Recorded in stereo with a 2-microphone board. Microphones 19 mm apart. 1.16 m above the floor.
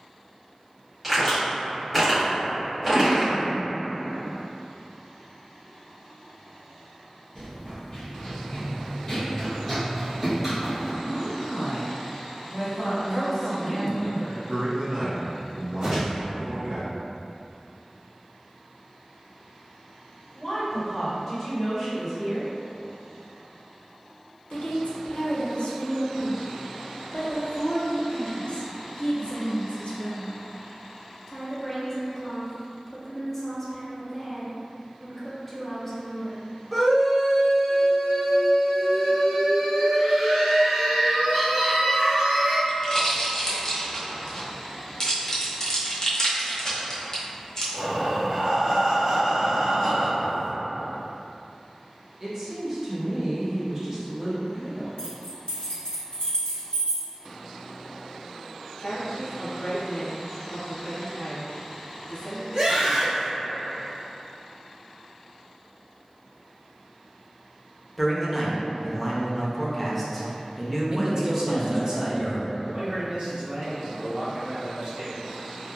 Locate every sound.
1.0 s a crack: centre (ahead or behind), 1.4 m
2.9 s a cough: 35° right (ahead or behind), 0.8 m
7.3 s running footsteps: 40° left (ahead or behind), 1.6 m; by 10.9 s 30° right (ahead or behind), 1.3 m
11.0 s a woman speaking: 10° left (ahead or behind), 1.8 m
13.1 s a man speaking: 10° left (ahead or behind), 0.5 m
14.5 s a man speaking: 50° right (ahead or behind), 0.6 m
15.8 s a whoosh: 45° right (ahead or behind), 1.2 m
20.3 s a woman speaking: 15° left (ahead or behind), 1.6 m
24.5 s a woman speaking: 70° left (ahead or behind), 0.6 m
31.3 s a woman speaking: 15° left (ahead or behind), 0.7 m
36.7 s a scream: centre (ahead or behind), 1.4 m
42.7 s a pop: 35° left (ahead or behind), 0.6 m
47.7 s breathing: 20° right (ahead or behind), 0.7 m
52.2 s a woman speaking: 15° right (ahead or behind), 0.8 m
55.0 s keys jangling: 60° left (ahead or behind), 1.4 m
58.8 s a woman speaking: 65° left (ahead or behind), 0.6 m
62.5 s a scream: 40° right (ahead or behind), 1.0 m
68.0 s a man speaking: 5° left (ahead or behind), 0.6 m
70.9 s a man speaking: 35° right (ahead or behind), 0.6 m
72.7 s a man speaking: 75° right (ahead or behind), 1.1 m